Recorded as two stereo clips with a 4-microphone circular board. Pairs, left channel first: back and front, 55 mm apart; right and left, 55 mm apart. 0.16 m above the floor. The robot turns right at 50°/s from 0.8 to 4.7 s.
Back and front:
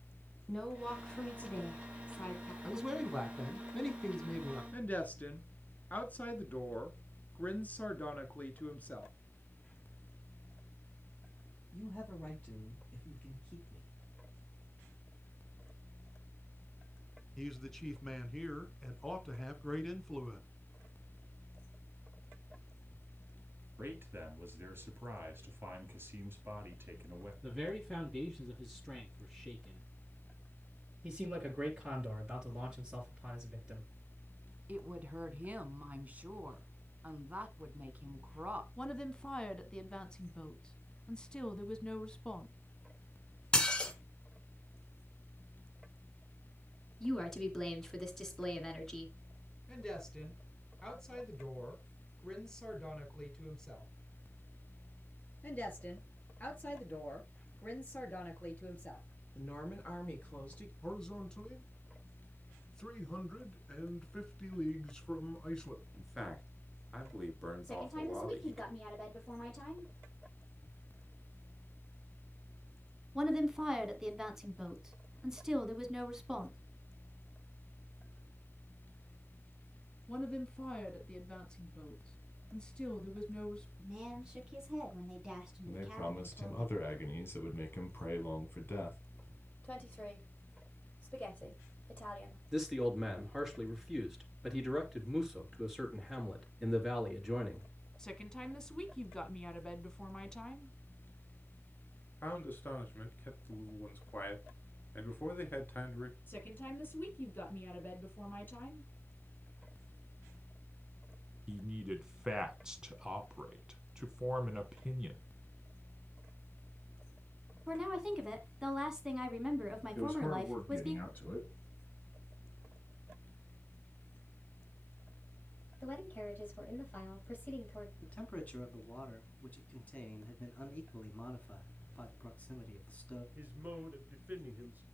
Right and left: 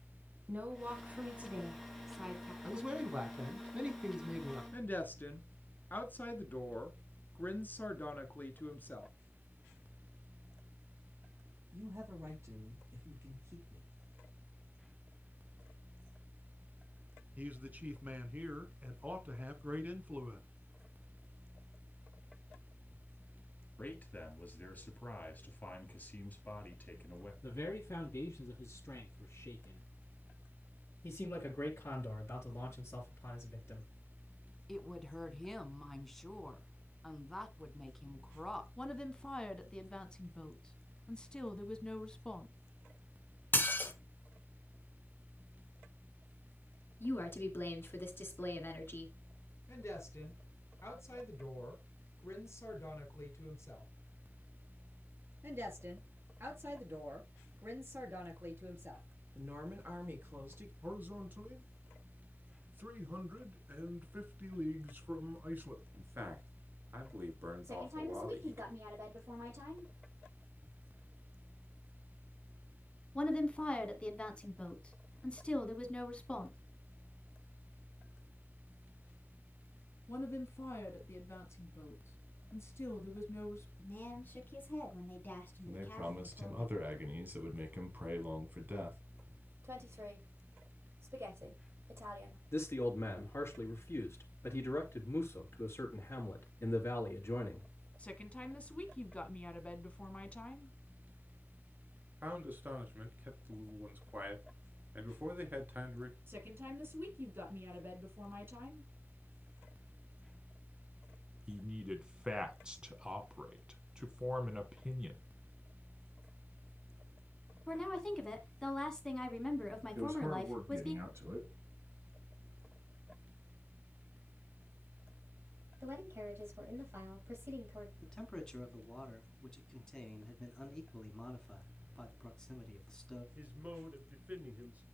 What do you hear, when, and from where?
0.5 s a woman speaking: 105° left, 1.9 m; by 2.5 s 170° right, 1.9 m
2.6 s a man speaking: 45° left, 1.8 m; by 4.6 s 145° left, 1.8 m
4.7 s a woman speaking: 130° right, 1.5 m
11.7 s a man speaking: 115° left, 4 m
17.4 s a man speaking: 100° left, 1.3 m
23.8 s a man speaking: 35° right, 3 m
27.4 s a man speaking: 90° right, 2 m
31.0 s a man speaking: 70° right, 2.5 m
34.7 s a woman speaking: 10° right, 1.1 m
38.8 s a woman speaking: 130° right, 1.0 m
43.5 s dishes clattering: 110° right, 1.2 m
47.0 s a woman speaking: 100° right, 2.5 m
49.7 s a woman speaking: 100° right, 3 m
55.4 s a woman speaking: 120° left, 3 m
59.4 s a woman speaking: 120° left, 3 m
60.8 s a man speaking: 110° left, 1.8 m
65.9 s a man speaking: 90° left, 2.5 m
67.6 s a woman speaking: 100° left, 5 m
73.2 s a woman speaking: 60° right, 1.3 m
80.1 s a woman speaking: 105° right, 3 m
83.8 s a woman speaking: 70° right, 1.6 m
85.7 s a man speaking: 135° left, 3.5 m
89.6 s a woman speaking: 115° left, 6 m
92.5 s a man speaking: 80° right, 2.5 m
98.0 s a woman speaking: 115° right, 1.2 m
102.2 s a man speaking: 135° left, 2 m
106.3 s a woman speaking: 130° left, 4.5 m
111.5 s a man speaking: 50° left, 1.3 m
117.7 s a woman speaking: 45° right, 1.4 m
120.0 s a man speaking: 125° left, 6.5 m
125.8 s a woman speaking: 120° left, 5 m
128.0 s a man speaking: 150° right, 1.9 m
133.3 s a man speaking: 40° left, 1.9 m